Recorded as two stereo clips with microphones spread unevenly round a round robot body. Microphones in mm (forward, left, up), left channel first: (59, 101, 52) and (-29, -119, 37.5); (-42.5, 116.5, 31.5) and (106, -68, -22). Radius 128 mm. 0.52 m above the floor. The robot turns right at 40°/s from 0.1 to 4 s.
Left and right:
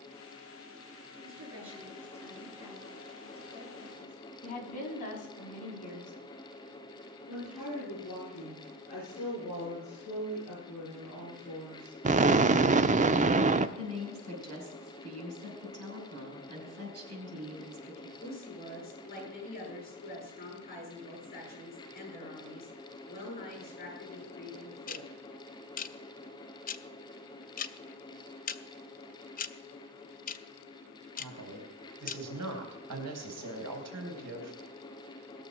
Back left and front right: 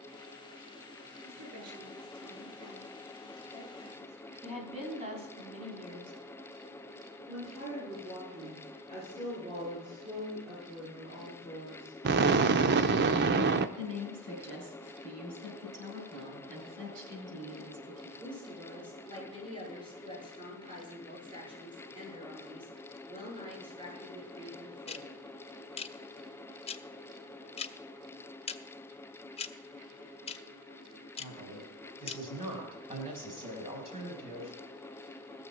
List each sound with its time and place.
1.2 s a woman speaking: 100° right, 7.5 m; by 4.2 s 10° left, 7.5 m
4.4 s a woman speaking: 10° left, 4.5 m
7.3 s a woman speaking: 15° left, 7.5 m
12.1 s an explosion: 60° right, 0.6 m
13.8 s a woman speaking: 85° right, 6 m
18.2 s a woman speaking: 15° left, 9 m
24.9 s ticking: 65° left, 0.7 m
31.2 s a woman speaking: 120° right, 3 m